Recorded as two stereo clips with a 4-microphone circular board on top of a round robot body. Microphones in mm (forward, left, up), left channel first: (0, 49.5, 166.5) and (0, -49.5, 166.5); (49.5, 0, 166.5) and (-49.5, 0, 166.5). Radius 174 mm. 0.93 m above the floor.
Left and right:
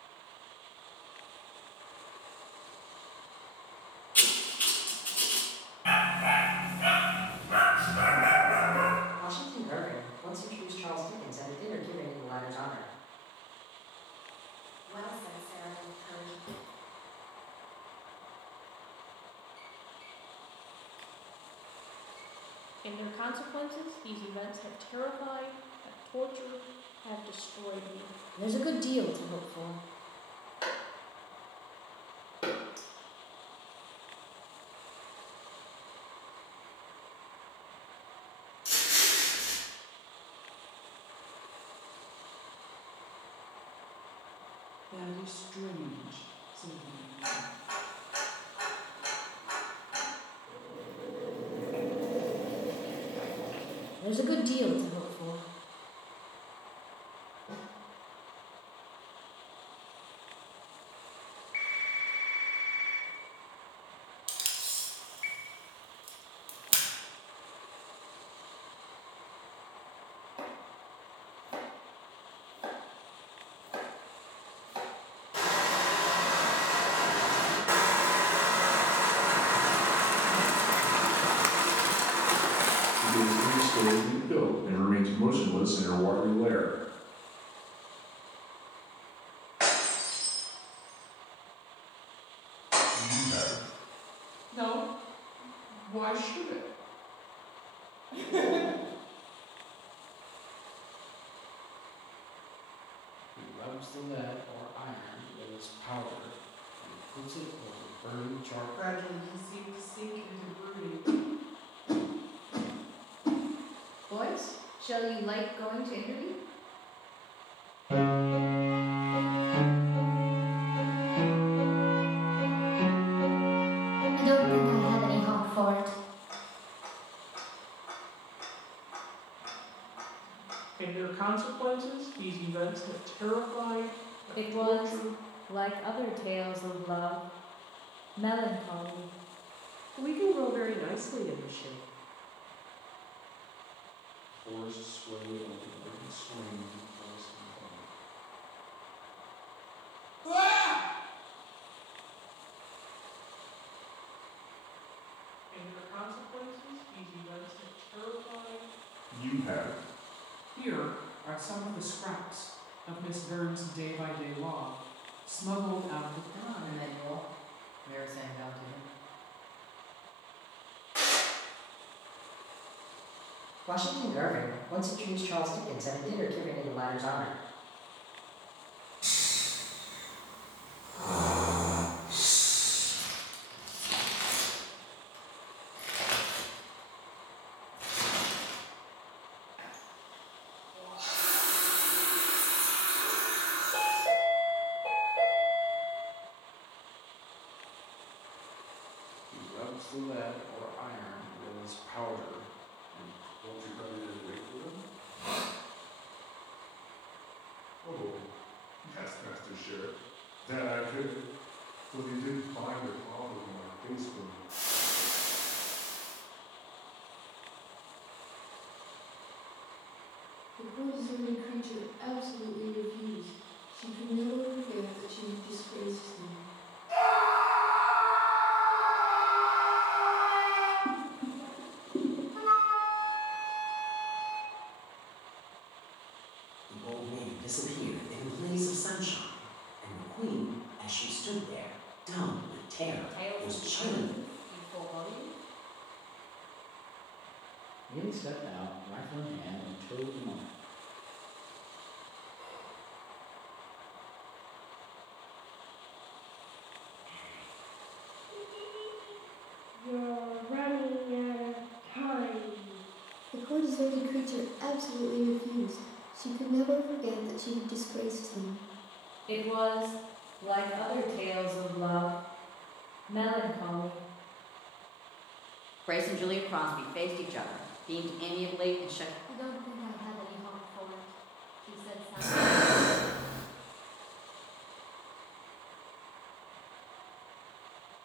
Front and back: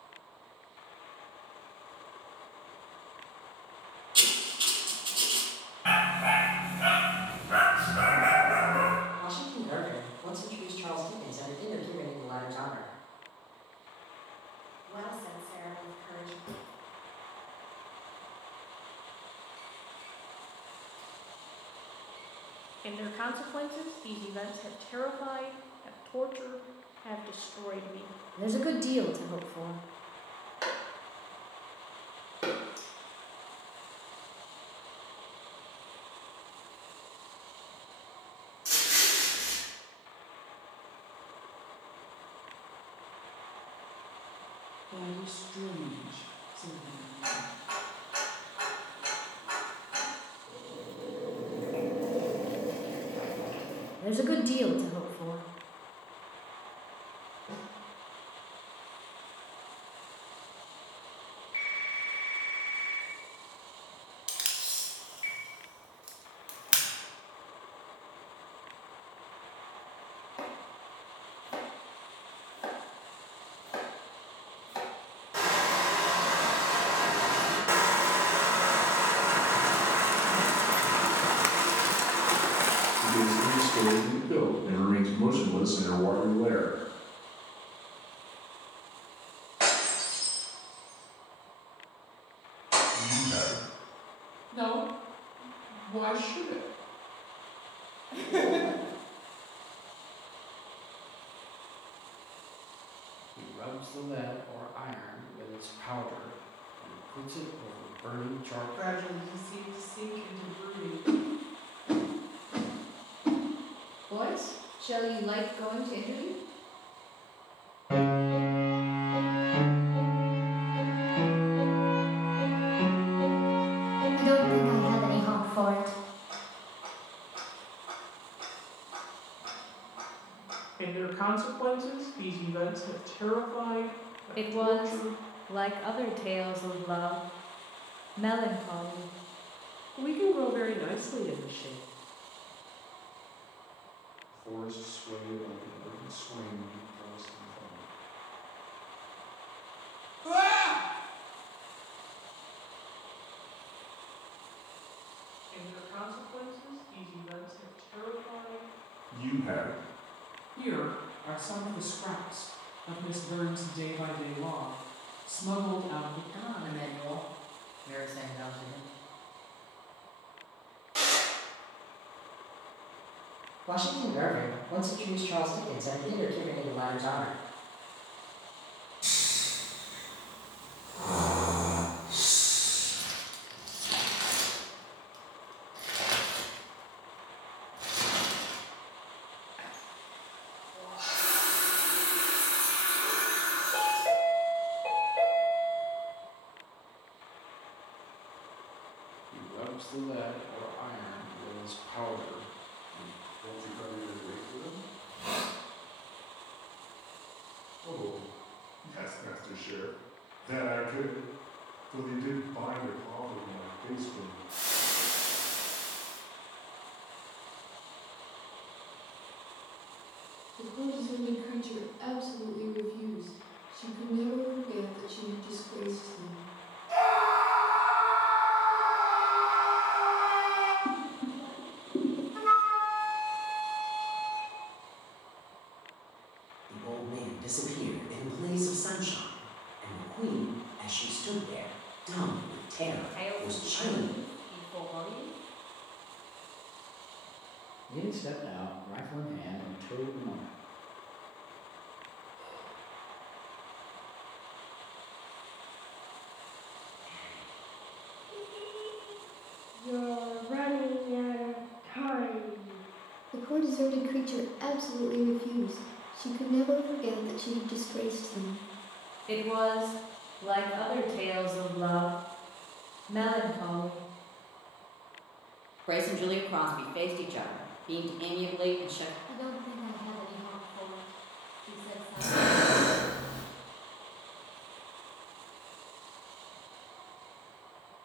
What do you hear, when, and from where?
4.2 s writing: 160° left, 0.7 m
5.8 s a dog barking: 100° left, 1.1 m
9.2 s a man speaking: 155° left, 1.7 m
14.9 s a woman speaking: 170° left, 1.7 m
16.5 s a drawer: 50° left, 0.9 m
22.8 s a woman speaking: 75° left, 0.6 m
28.4 s a woman speaking: 125° left, 0.7 m
30.6 s a clap: 125° left, 1.2 m
32.8 s a clink: 10° left, 1.0 m
38.6 s an explosion: 115° left, 1.0 m
44.9 s a woman speaking: 170° left, 1.4 m
47.2 s ticking: 135° left, 1.8 m
50.5 s boiling: 165° right, 1.1 m
54.0 s a woman speaking: 65° left, 0.6 m
57.5 s a snare drum: 135° left, 1.6 m
61.5 s a phone ringing: 35° left, 0.5 m
64.3 s tape being pulled: 100° right, 0.7 m
70.4 s chopping: 55° right, 1.0 m
75.3 s crushing: 120° left, 0.9 m
77.7 s crushing: 135° right, 0.6 m
83.0 s a man speaking: 150° right, 1.2 m
89.6 s breaking glass: straight behind, 1.9 m
92.9 s a man speaking: 125° right, 1.1 m
94.5 s a woman speaking: 40° left, 1.1 m
98.1 s laughter: 90° right, 0.9 m
103.4 s a man speaking: 105° left, 0.8 m
108.8 s a woman speaking: 125° left, 1.5 m
111.0 s a whoosh: 105° left, 0.7 m
114.1 s a woman speaking: 170° left, 1.1 m
117.9 s a piano: 85° right, 1.3 m
124.2 s a woman speaking: 115° right, 1.2 m
126.3 s ticking: 155° left, 1.0 m
130.8 s a woman speaking: 50° right, 1.0 m
134.4 s a woman speaking: 80° left, 0.6 m
140.0 s a woman speaking: 55° right, 0.8 m
144.3 s a man speaking: 125° left, 1.8 m
150.2 s a scream: 115° left, 0.9 m
155.5 s a woman speaking: 150° left, 1.8 m
159.1 s a man speaking: 155° left, 0.9 m
160.6 s a woman speaking: 10° right, 1.2 m
166.3 s a man speaking: 85° right, 0.8 m
170.9 s dishes clattering: 165° left, 1.4 m
173.7 s a man speaking: straight behind, 1.0 m
179.0 s snoring: 10° left, 0.8 m
182.9 s crumpling: 155° left, 0.9 m
189.6 s a running tap: 80° right, 0.9 m
193.7 s a chime: 115° left, 1.3 m
199.3 s a man speaking: 30° left, 0.7 m
203.4 s a man speaking: 165° left, 2.0 m
205.0 s a hiss: 160° left, 1.7 m
207.8 s a man speaking: 145° left, 1.4 m
214.5 s frying: 145° left, 1.8 m
220.6 s a woman speaking: 160° left, 1.9 m
226.9 s a scream: 130° left, 1.7 m
230.8 s boiling: 25° left, 0.8 m
232.3 s a flute: 85° right, 1.0 m
236.7 s a woman speaking: 140° left, 1.6 m
243.1 s a woman speaking: 70° left, 0.7 m
247.9 s a man speaking: 35° right, 0.9 m
252.4 s whispering: 165° right, 1.4 m
257.1 s a child speaking: 110° right, 0.6 m
263.3 s a woman speaking: 65° right, 0.8 m
269.3 s a woman speaking: 90° left, 0.8 m
275.9 s a woman speaking: 170° left, 0.8 m
279.3 s a woman speaking: 5° left, 0.5 m
282.2 s breathing: 15° right, 0.5 m